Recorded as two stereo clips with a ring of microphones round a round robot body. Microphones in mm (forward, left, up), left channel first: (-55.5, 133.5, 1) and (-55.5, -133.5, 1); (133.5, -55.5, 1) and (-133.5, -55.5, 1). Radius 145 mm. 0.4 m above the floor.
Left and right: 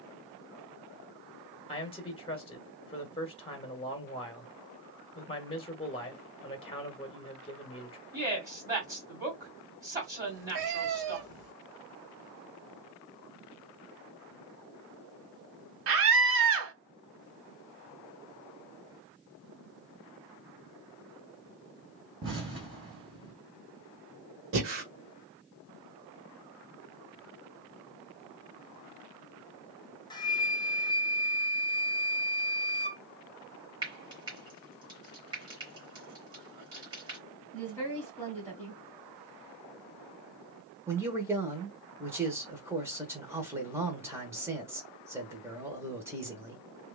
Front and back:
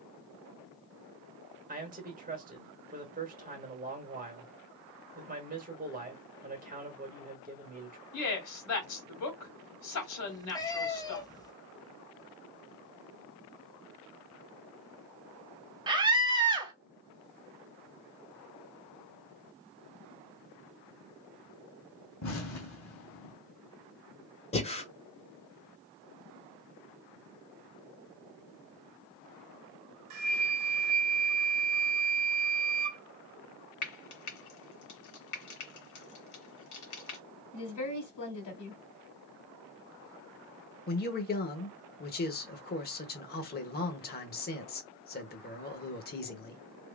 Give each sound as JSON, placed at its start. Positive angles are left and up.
{"t": 1.7, "sound": "a man speaking", "azimuth_deg": 145, "distance_m": 1.0}
{"t": 8.1, "sound": "a woman speaking", "azimuth_deg": -10, "distance_m": 2.0}
{"t": 10.3, "sound": "a cat meowing", "azimuth_deg": -75, "distance_m": 1.2}
{"t": 15.9, "sound": "a scream", "azimuth_deg": -110, "distance_m": 1.8}
{"t": 22.2, "sound": "an explosion", "azimuth_deg": -15, "distance_m": 1.9}
{"t": 24.5, "sound": "breathing", "azimuth_deg": -60, "distance_m": 1.2}
{"t": 30.1, "sound": "a flute", "azimuth_deg": 165, "distance_m": 1.0}
{"t": 33.8, "sound": "frying", "azimuth_deg": -15, "distance_m": 1.5}
{"t": 37.5, "sound": "a woman speaking", "azimuth_deg": 10, "distance_m": 2.0}
{"t": 40.9, "sound": "a man speaking", "azimuth_deg": -15, "distance_m": 0.9}